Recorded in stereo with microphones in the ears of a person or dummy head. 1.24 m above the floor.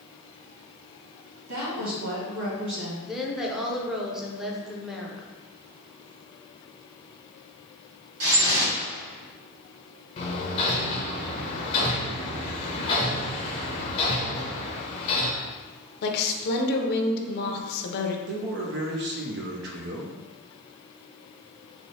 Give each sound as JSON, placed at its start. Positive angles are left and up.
{"t": 1.5, "sound": "a woman speaking", "side_deg": -75, "distance_m": 1.3}
{"t": 3.1, "sound": "a woman speaking", "side_deg": 0, "distance_m": 0.5}
{"t": 8.2, "sound": "dripping", "side_deg": -75, "distance_m": 1.4}
{"t": 10.2, "sound": "hammering", "side_deg": 30, "distance_m": 0.6}
{"t": 16.0, "sound": "a woman speaking", "side_deg": 55, "distance_m": 0.5}
{"t": 18.3, "sound": "a man speaking", "side_deg": -50, "distance_m": 0.5}